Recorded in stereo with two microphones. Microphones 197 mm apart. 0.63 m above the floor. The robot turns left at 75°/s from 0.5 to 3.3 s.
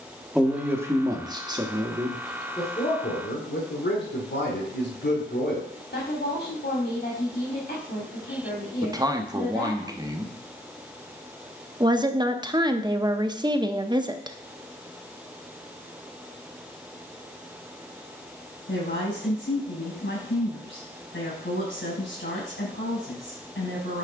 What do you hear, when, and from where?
0.3 s a man speaking: 5° right (ahead or behind), 1.0 m; by 2.2 s 15° right (ahead or behind), 1.0 m
2.6 s a man speaking: 155° left, 2 m; by 5.7 s 100° left, 2 m
5.9 s a woman speaking: 60° left (ahead or behind), 1.9 m
8.8 s a man speaking: 20° right (ahead or behind), 0.7 m
11.8 s a woman speaking: 20° right (ahead or behind), 0.6 m
18.7 s a woman speaking: 75° left (ahead or behind), 4.5 m